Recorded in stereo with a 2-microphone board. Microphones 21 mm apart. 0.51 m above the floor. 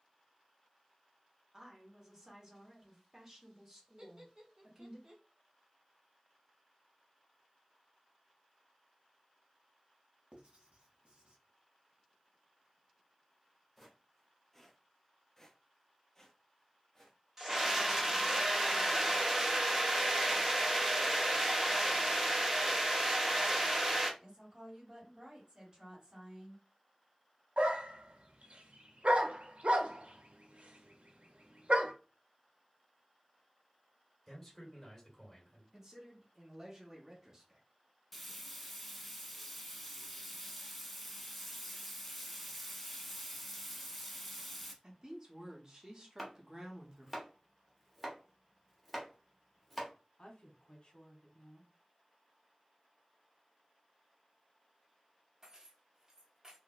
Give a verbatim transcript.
I was a sizar at a fashionable school. A condi- Guess I'll call you Button Bright, said Trot, sighing. Em scrutinized the coin and considered in leisurely retrospect. At these words, she struck the ground with her. I feel quite sure of it now.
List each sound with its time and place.
1.5 s a woman speaking: 25° right (ahead or behind), 1.3 m
4.0 s laughter: 35° right (ahead or behind), 0.9 m
10.3 s writing: 55° right (ahead or behind), 0.9 m
13.8 s footsteps: centre (ahead or behind), 1.1 m; by 17.2 s 15° left (ahead or behind), 1.3 m
17.4 s a scream: 20° right (ahead or behind), 1.0 m
24.2 s a woman speaking: 40° right (ahead or behind), 1.9 m
27.6 s a dog barking: 80° right, 0.6 m
34.3 s a man speaking: 10° left (ahead or behind), 2 m
35.7 s a man speaking: 20° right (ahead or behind), 0.9 m
38.1 s frying: 5° left (ahead or behind), 0.6 m
44.8 s a woman speaking: 35° right (ahead or behind), 1.0 m
46.2 s chopping: centre (ahead or behind), 1.1 m
50.2 s a woman speaking: 45° left (ahead or behind), 1.1 m
55.4 s keys jangling: 30° right (ahead or behind), 0.7 m